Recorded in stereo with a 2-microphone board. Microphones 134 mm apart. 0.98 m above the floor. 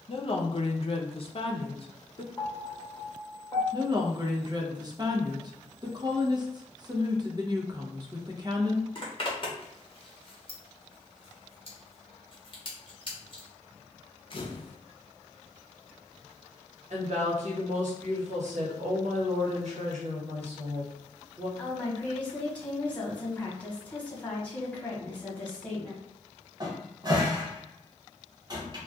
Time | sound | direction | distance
0.1 | a woman speaking | 45° left (ahead or behind) | 0.6 m
2.4 | a piano | 25° left (ahead or behind) | 0.8 m
3.7 | a woman speaking | 30° right (ahead or behind) | 0.7 m
8.9 | a zipper | 40° left (ahead or behind) | 0.9 m
14.3 | a camera shutter | 40° left (ahead or behind) | 0.6 m
16.9 | a woman speaking | 60° right (ahead or behind) | 1.3 m
21.6 | a woman speaking | 10° left (ahead or behind) | 1.2 m
26.6 | a cupboard door | 30° right (ahead or behind) | 0.9 m